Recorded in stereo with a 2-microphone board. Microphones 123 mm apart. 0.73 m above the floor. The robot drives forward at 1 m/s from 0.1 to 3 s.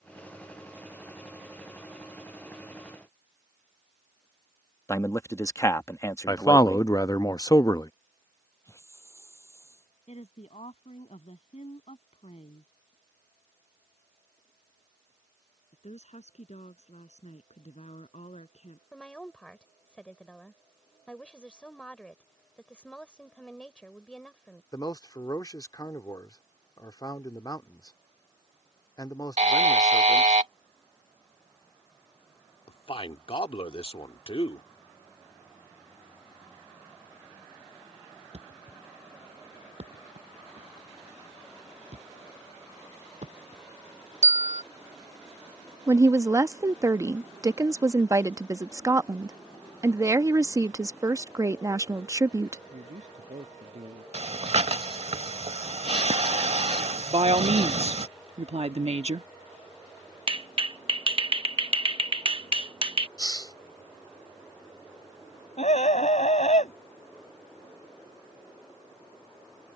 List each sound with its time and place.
4.9 s a man speaking: 25° left (ahead or behind)
6.3 s a man speaking: 30° left (ahead or behind)
8.6 s a hiss: 20° left (ahead or behind)
10.1 s a woman speaking: 60° left (ahead or behind)
15.7 s a woman speaking: 65° left (ahead or behind)
18.9 s a woman speaking: 10° left (ahead or behind)
24.7 s a man speaking: 35° left (ahead or behind)
29.4 s a buzzer: 65° right (ahead or behind)
32.7 s a man speaking: 50° left (ahead or behind)
38.3 s a thud: 60° right (ahead or behind)
44.2 s a bell: 75° right (ahead or behind)
45.9 s a woman speaking: 25° right (ahead or behind)
52.7 s a man speaking: 70° right (ahead or behind)
54.1 s breathing: 60° right (ahead or behind)
57.1 s a woman speaking: 55° right (ahead or behind)
60.3 s a clap: 45° right (ahead or behind)
63.2 s a hiss: 30° left (ahead or behind)
65.6 s a scream: 75° left (ahead or behind)